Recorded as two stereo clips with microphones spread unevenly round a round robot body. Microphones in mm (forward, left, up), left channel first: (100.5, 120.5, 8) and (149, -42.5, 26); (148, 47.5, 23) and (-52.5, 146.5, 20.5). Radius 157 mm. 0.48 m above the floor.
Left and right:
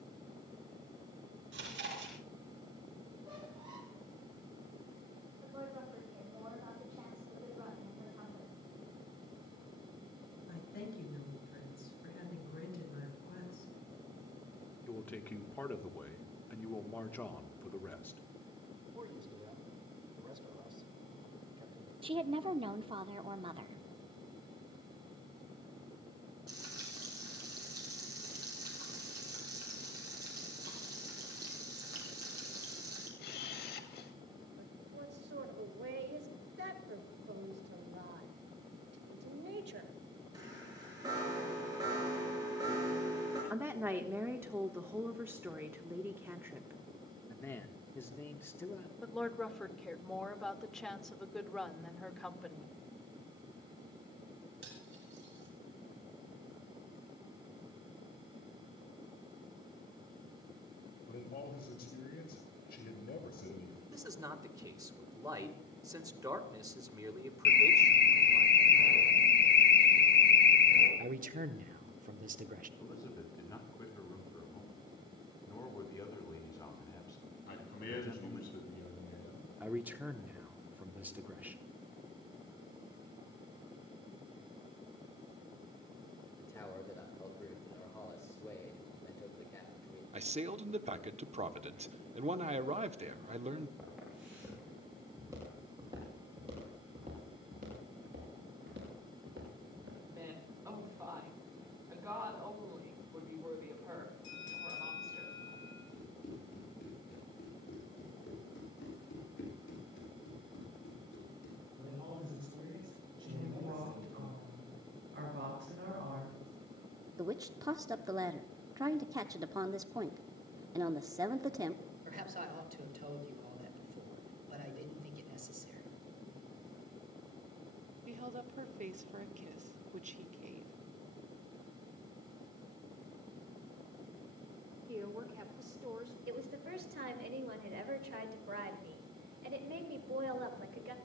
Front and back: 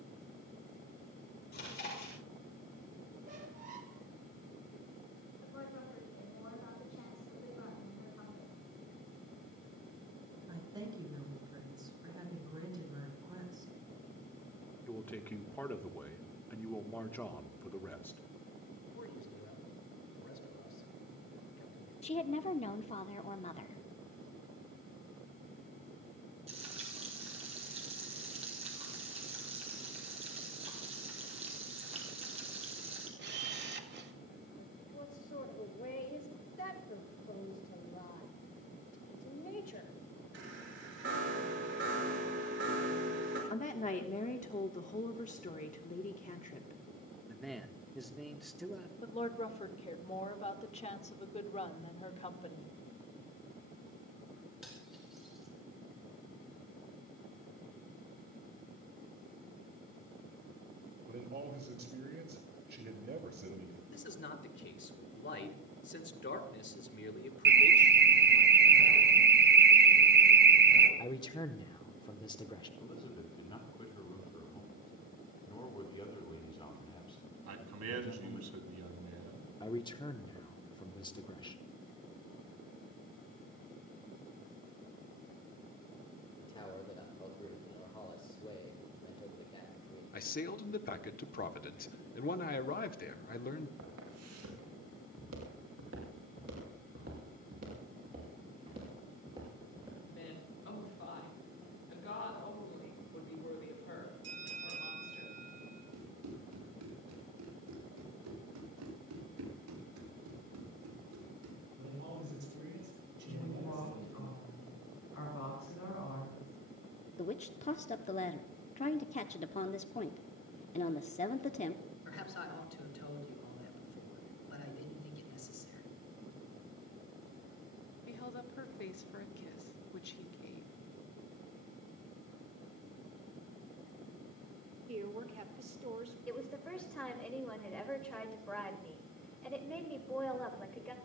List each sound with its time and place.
1.5 s chewing: 90° right, 7.5 m
3.2 s a squeak: 145° right, 1.3 m
5.4 s a woman speaking: 10° right, 6 m
10.5 s a woman speaking: 80° left, 7.5 m
14.9 s a man speaking: 50° left, 1.2 m
18.9 s a man speaking: 10° right, 4 m
22.0 s a woman speaking: 40° right, 0.9 m
26.5 s frying: 135° right, 2 m
33.2 s a camera shutter: 120° left, 2.5 m
34.6 s a woman speaking: 85° right, 1.9 m
40.3 s a chime: 150° right, 6 m
43.5 s a woman speaking: 5° left, 1.3 m
47.3 s a man speaking: 65° left, 1.2 m
49.0 s a woman speaking: 25° left, 1.7 m
54.6 s cutlery clinking: 115° right, 3.5 m
61.1 s a man speaking: 115° left, 2 m
63.9 s a man speaking: 5° right, 2.5 m
67.5 s an alarm: 115° left, 5.5 m
71.0 s a man speaking: 90° right, 1.0 m
72.8 s a man speaking: 40° left, 3.5 m
77.5 s a man speaking: 160° left, 3 m
79.6 s a man speaking: 10° left, 1.0 m
86.4 s a man speaking: 40° left, 3 m
90.1 s a man speaking: 40° right, 1.0 m
93.8 s footsteps: 165° right, 6 m; by 100.0 s 125° right, 6 m
100.0 s a woman speaking: straight ahead, 4.5 m
104.2 s a bell: 150° left, 3 m
105.9 s running footsteps: straight behind, 8 m; by 111.6 s 140° left, 11 m
111.8 s a man speaking: 150° right, 10 m
113.3 s a woman speaking: 75° right, 5.5 m
117.2 s a woman speaking: 10° right, 0.8 m
122.0 s a man speaking: 40° right, 3.5 m
128.1 s a woman speaking: 40° right, 1.0 m
134.9 s a woman speaking: 150° right, 1.5 m
136.3 s a woman speaking: 110° right, 2 m